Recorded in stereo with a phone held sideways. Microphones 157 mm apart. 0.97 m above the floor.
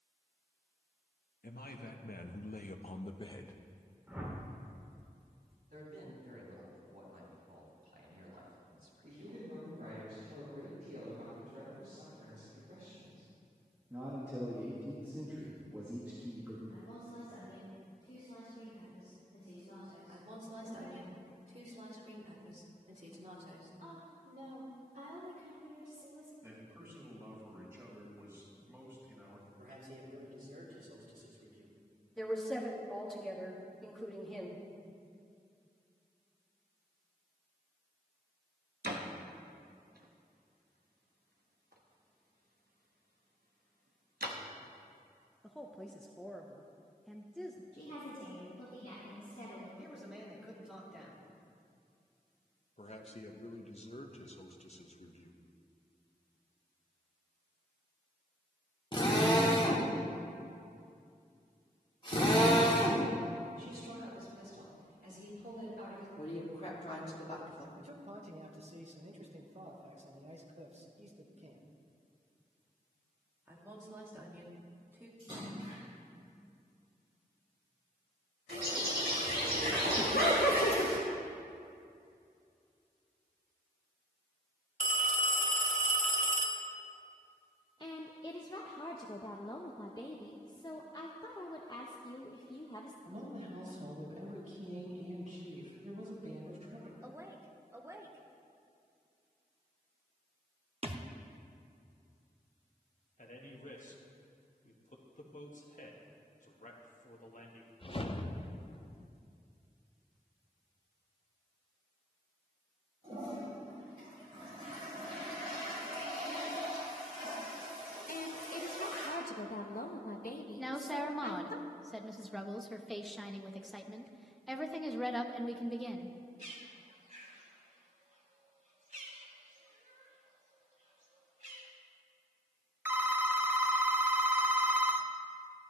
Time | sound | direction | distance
1.4 | a man speaking | 70° left (ahead or behind) | 1.0 m
4.1 | a whoosh | 10° right (ahead or behind) | 2 m
5.7 | a man speaking | 70° right (ahead or behind) | 3 m
9.0 | a man speaking | 70° right (ahead or behind) | 3.5 m
13.9 | a man speaking | 15° right (ahead or behind) | 1.5 m
16.7 | a woman speaking | 50° left (ahead or behind) | 3.5 m
20.1 | a woman speaking | 45° right (ahead or behind) | 2.5 m
23.8 | a woman speaking | 70° right (ahead or behind) | 1.9 m
26.4 | a man speaking | 15° right (ahead or behind) | 2.5 m
29.6 | a man speaking | 65° right (ahead or behind) | 2.5 m
32.2 | a woman speaking | 5° left (ahead or behind) | 1.5 m
38.8 | a door slam | 75° right (ahead or behind) | 1.0 m
45.4 | a woman speaking | 5° left (ahead or behind) | 0.6 m
47.7 | a woman speaking | 60° left (ahead or behind) | 1.9 m
49.8 | a man speaking | 5° right (ahead or behind) | 2.5 m
52.8 | a man speaking | 45° left (ahead or behind) | 0.8 m
58.9 | a drill | 30° left (ahead or behind) | 1.5 m
63.6 | a woman speaking | 70° right (ahead or behind) | 3.5 m
66.2 | a woman speaking | 45° left (ahead or behind) | 1.9 m
67.8 | a man speaking | 45° right (ahead or behind) | 1.2 m
73.5 | a woman speaking | 15° right (ahead or behind) | 1.8 m
75.2 | a splash | 35° right (ahead or behind) | 4 m
78.5 | a bird | 85° right | 4 m
80.0 | laughter | 75° left (ahead or behind) | 1.2 m
84.8 | a phone ringing | 55° right (ahead or behind) | 0.8 m
87.8 | a woman speaking | 25° left (ahead or behind) | 0.6 m
93.0 | a woman speaking | 55° right (ahead or behind) | 2.5 m
97.0 | a woman speaking | 15° right (ahead or behind) | 0.8 m
100.8 | a thud | 40° right (ahead or behind) | 0.6 m
103.2 | a man speaking | 55° left (ahead or behind) | 1.2 m
107.8 | a whoosh | 35° left (ahead or behind) | 0.6 m
113.0 | a toilet flushing | 35° right (ahead or behind) | 4.5 m
118.1 | a woman speaking | 65° left (ahead or behind) | 0.8 m
120.6 | a woman speaking | centre (ahead or behind) | 0.8 m
126.4 | a bird | 50° right (ahead or behind) | 1.2 m
132.8 | a phone ringing | 10° right (ahead or behind) | 0.5 m